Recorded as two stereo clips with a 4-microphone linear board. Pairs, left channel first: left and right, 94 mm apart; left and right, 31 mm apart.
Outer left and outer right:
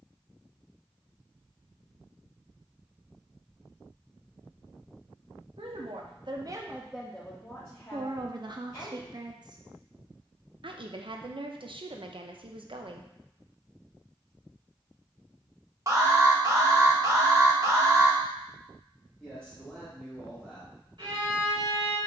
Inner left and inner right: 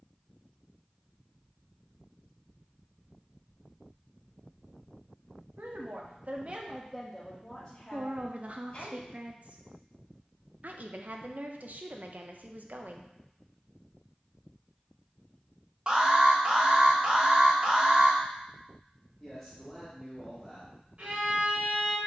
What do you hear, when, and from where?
5.6 s a woman speaking: 75° right (ahead or behind), 0.9 m; by 8.9 s 40° left (ahead or behind), 1.8 m
7.9 s a woman speaking: 50° right (ahead or behind), 0.5 m
10.6 s a woman speaking: 60° right (ahead or behind), 0.5 m
15.9 s an alarm: 35° right (ahead or behind), 0.8 m
19.2 s a man speaking: 15° left (ahead or behind), 1.3 m
21.0 s a violin: 55° right (ahead or behind), 2.5 m